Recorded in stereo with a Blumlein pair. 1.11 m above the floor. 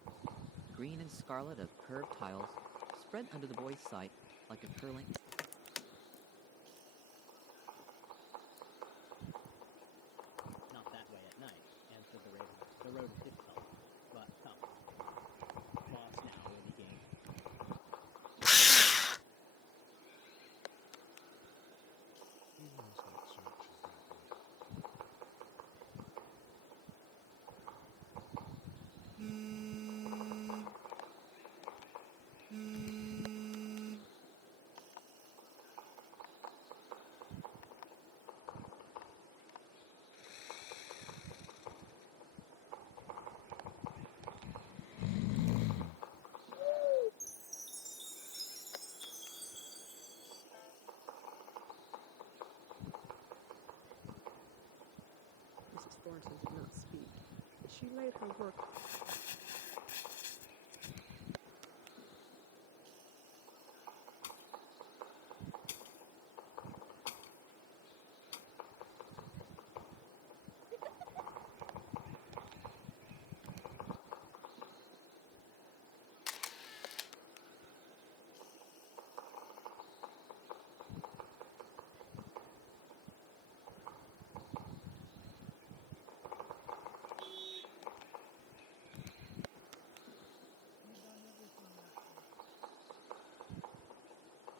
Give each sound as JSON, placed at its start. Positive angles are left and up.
{"t": 0.7, "sound": "a man speaking", "azimuth_deg": -20}
{"t": 5.1, "sound": "crushing", "azimuth_deg": 15}
{"t": 10.7, "sound": "a man speaking", "azimuth_deg": 50}
{"t": 18.4, "sound": "a drill", "azimuth_deg": 15}
{"t": 22.6, "sound": "a man speaking", "azimuth_deg": 40}
{"t": 29.2, "sound": "a phone buzzing", "azimuth_deg": -30}
{"t": 34.8, "sound": "an alarm clock", "azimuth_deg": 55}
{"t": 40.1, "sound": "sawing", "azimuth_deg": 45}
{"t": 44.4, "sound": "snoring", "azimuth_deg": 45}
{"t": 47.2, "sound": "a chime", "azimuth_deg": -5}
{"t": 50.5, "sound": "a piano", "azimuth_deg": 40}
{"t": 55.7, "sound": "a woman speaking", "azimuth_deg": -50}
{"t": 58.7, "sound": "crumpling", "azimuth_deg": 60}
{"t": 64.2, "sound": "a pop", "azimuth_deg": 60}
{"t": 70.7, "sound": "a giggle", "azimuth_deg": -40}
{"t": 76.3, "sound": "a camera shutter", "azimuth_deg": 20}
{"t": 87.2, "sound": "a car horn", "azimuth_deg": -25}
{"t": 90.8, "sound": "a woman speaking", "azimuth_deg": 30}